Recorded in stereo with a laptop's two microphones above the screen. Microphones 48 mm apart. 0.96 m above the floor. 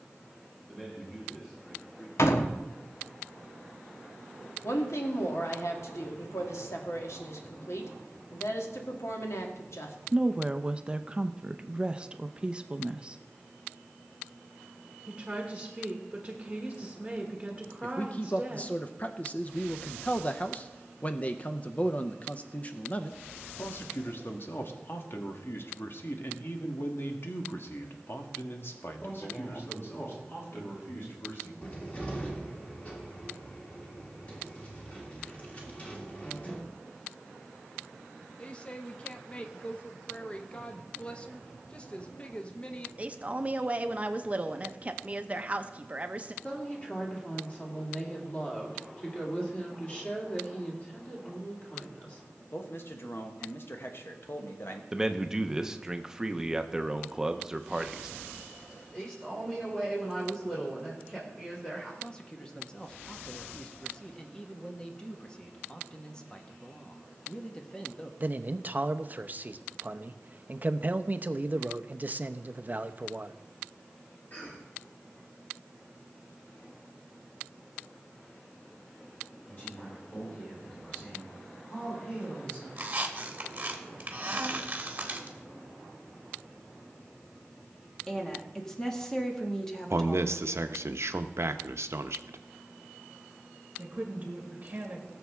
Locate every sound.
0.7 s a man speaking: 15° left (ahead or behind), 1.7 m
2.2 s a door slam: 75° left (ahead or behind), 0.9 m
4.6 s a woman speaking: 75° left (ahead or behind), 1.5 m
10.1 s a woman speaking: 20° right (ahead or behind), 0.6 m
15.1 s a woman speaking: 10° right (ahead or behind), 1.1 m
17.8 s a man speaking: 30° left (ahead or behind), 0.6 m
23.6 s a man speaking: 55° left (ahead or behind), 1.4 m
29.0 s a man speaking: 55° left (ahead or behind), 2.5 m
31.6 s a cupboard door: 30° left (ahead or behind), 1.7 m
38.4 s a woman speaking: 25° left (ahead or behind), 0.8 m
43.0 s a man speaking: 30° right (ahead or behind), 0.8 m
46.4 s a woman speaking: 30° left (ahead or behind), 2.0 m
52.5 s a man speaking: 55° left (ahead or behind), 1.3 m
54.9 s a man speaking: 10° right (ahead or behind), 0.6 m
58.9 s a man speaking: 15° left (ahead or behind), 3 m
62.0 s a man speaking: 15° left (ahead or behind), 1.3 m
68.2 s a man speaking: 40° right (ahead or behind), 0.6 m
74.3 s a cough: 45° left (ahead or behind), 2 m
79.5 s a man speaking: 35° left (ahead or behind), 6 m
82.8 s a squeak: 35° right (ahead or behind), 1.6 m
88.1 s a woman speaking: 10° left (ahead or behind), 1.9 m
89.9 s a man speaking: 70° right (ahead or behind), 0.7 m
93.8 s a woman speaking: 35° right (ahead or behind), 4 m